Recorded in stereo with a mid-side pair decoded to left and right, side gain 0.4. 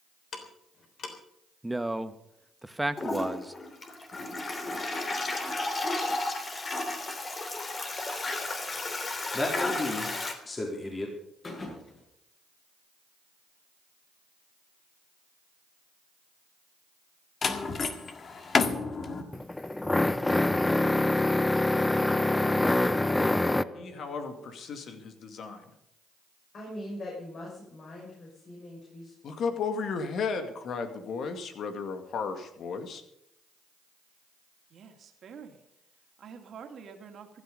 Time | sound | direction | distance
0.3 | ticking | 55° left | 3.5 m
1.6 | a man speaking | 10° right | 1.2 m
3.0 | a toilet flushing | 35° left | 3 m
9.3 | a man speaking | 30° left | 4 m
11.4 | a thud | 40° left | 9 m
17.4 | a door slam | 45° left | 1.8 m
19.3 | a drill | 15° left | 0.7 m
23.7 | a man speaking | 65° left | 2.5 m
26.5 | a woman speaking | 55° left | 6 m
29.2 | a man speaking | 65° left | 2 m
34.7 | a woman speaking | 60° right | 2.5 m